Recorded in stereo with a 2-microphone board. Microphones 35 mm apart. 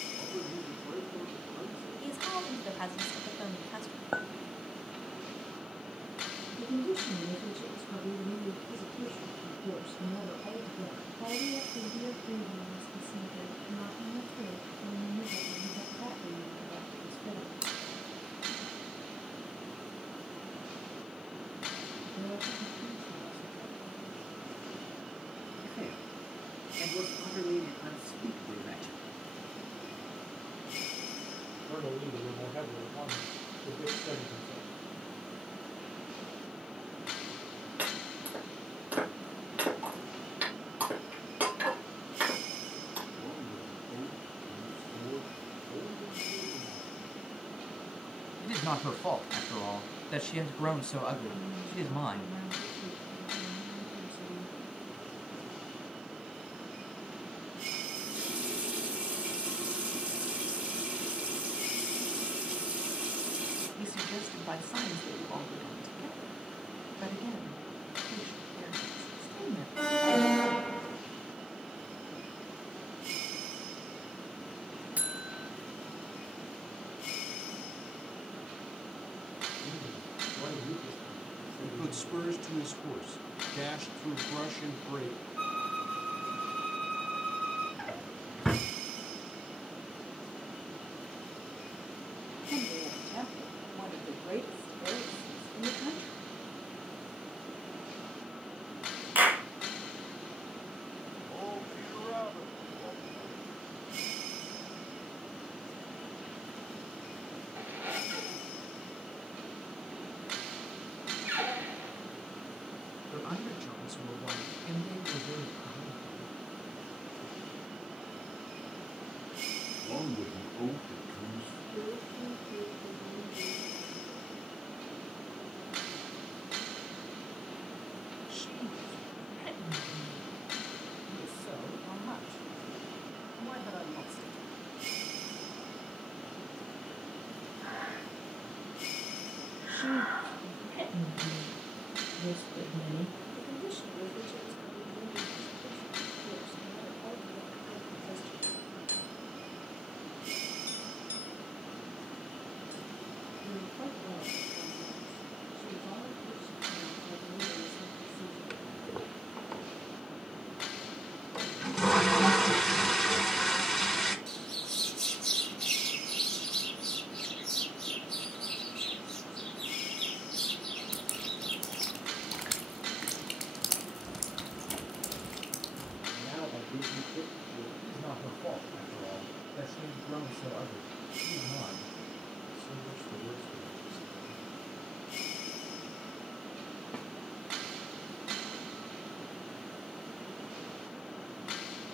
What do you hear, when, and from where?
0.1 s a man speaking: 45° right (ahead or behind), 3.5 m
2.0 s a woman speaking: centre (ahead or behind), 1.3 m
4.1 s a clink: 20° right (ahead or behind), 0.6 m
6.5 s a woman speaking: 5° left (ahead or behind), 2.5 m
11.2 s a woman speaking: 65° right (ahead or behind), 4 m
15.9 s a woman speaking: 60° right (ahead or behind), 6 m
17.6 s chewing: 35° right (ahead or behind), 1.7 m
22.1 s a woman speaking: 65° right (ahead or behind), 2.5 m
25.6 s a man speaking: 25° right (ahead or behind), 3 m
31.6 s a man speaking: 35° right (ahead or behind), 4 m
37.8 s chopping: 55° right (ahead or behind), 5 m
43.1 s a man speaking: 75° right (ahead or behind), 5 m
48.4 s a man speaking: 25° left (ahead or behind), 1.2 m
51.3 s a woman speaking: 45° right (ahead or behind), 2.0 m
57.8 s a running tap: 35° right (ahead or behind), 4.5 m
63.8 s a woman speaking: 30° right (ahead or behind), 1.2 m
69.8 s an alarm: 10° left (ahead or behind), 1.5 m
75.0 s a buzzer: 45° right (ahead or behind), 0.8 m
79.6 s a man speaking: 30° right (ahead or behind), 2.5 m
81.6 s a man speaking: 10° right (ahead or behind), 1.1 m
85.4 s a violin: 50° right (ahead or behind), 6 m
87.8 s a drawer: 5° left (ahead or behind), 1.0 m
92.5 s a woman speaking: 60° right (ahead or behind), 5 m
99.2 s a clap: 60° right (ahead or behind), 2.5 m
101.3 s a man speaking: 10° left (ahead or behind), 1.0 m
107.5 s a squeak: 70° right (ahead or behind), 2.5 m
113.1 s a woman speaking: 10° right (ahead or behind), 2.0 m
119.8 s a man speaking: 45° right (ahead or behind), 4 m
121.7 s a woman speaking: 65° right (ahead or behind), 3 m
128.3 s a woman speaking: 5° left (ahead or behind), 1.5 m
131.1 s a man speaking: 5° right (ahead or behind), 1.4 m
137.6 s breathing: 60° right (ahead or behind), 5 m
139.7 s a woman speaking: 65° right (ahead or behind), 4.5 m
143.3 s a woman speaking: 15° right (ahead or behind), 2.5 m
148.4 s tapping: 60° right (ahead or behind), 5 m
153.4 s a woman speaking: 35° right (ahead or behind), 1.9 m
158.5 s a toilet flushing: centre (ahead or behind), 1.4 m
164.3 s a bird: 15° left (ahead or behind), 1.3 m
170.9 s dripping: centre (ahead or behind), 1.8 m
176.1 s a man speaking: 50° right (ahead or behind), 5 m
177.8 s a man speaking: centre (ahead or behind), 4.5 m
182.5 s a man speaking: 20° right (ahead or behind), 2 m
186.9 s a snare drum: 30° left (ahead or behind), 0.6 m